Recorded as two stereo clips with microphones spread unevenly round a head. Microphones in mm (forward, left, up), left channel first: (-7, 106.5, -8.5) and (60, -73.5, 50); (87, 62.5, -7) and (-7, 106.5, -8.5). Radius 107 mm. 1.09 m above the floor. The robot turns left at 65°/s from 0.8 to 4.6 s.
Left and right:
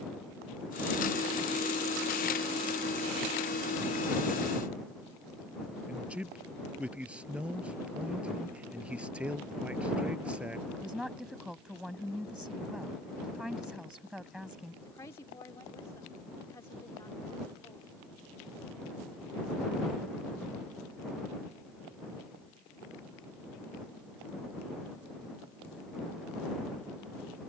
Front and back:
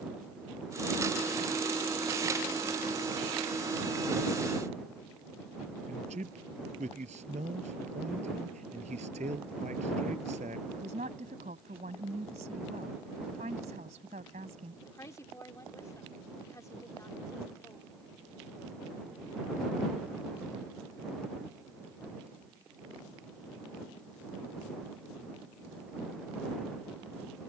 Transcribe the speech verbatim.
And Jip, with his nose pointing and his tail quite straight, said, "It was not difficult for one who knew the city well to find his house without asking." The crazy boy went with them because he did not intend to hold.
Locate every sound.
5.9 s a man speaking: 155° right
10.7 s a woman speaking: 155° right
14.8 s a woman speaking: 35° left